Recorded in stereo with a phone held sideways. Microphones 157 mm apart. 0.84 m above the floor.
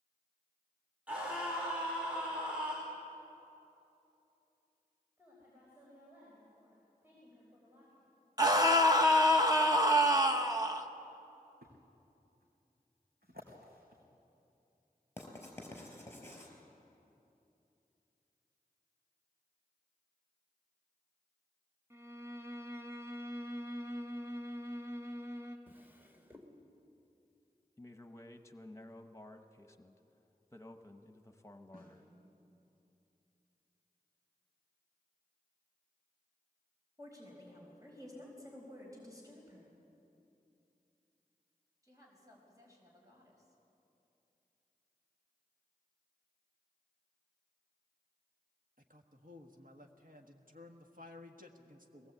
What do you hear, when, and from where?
1.1 s a scream: 10° right (ahead or behind), 3 m
5.2 s a woman speaking: 10° right (ahead or behind), 5 m
8.4 s a scream: 25° right (ahead or behind), 1.0 m
11.6 s a thud: 80° right, 4.5 m
15.2 s writing: 15° left (ahead or behind), 4 m
21.9 s a violin: 15° right (ahead or behind), 1.6 m
25.7 s a drawer: 10° right (ahead or behind), 2.0 m
27.8 s a man speaking: 15° left (ahead or behind), 1.0 m
31.7 s a snare drum: 60° right (ahead or behind), 5.5 m
37.0 s a woman speaking: 20° right (ahead or behind), 4 m
41.8 s a woman speaking: 20° right (ahead or behind), 5.5 m
48.8 s a man speaking: 60° right (ahead or behind), 1.3 m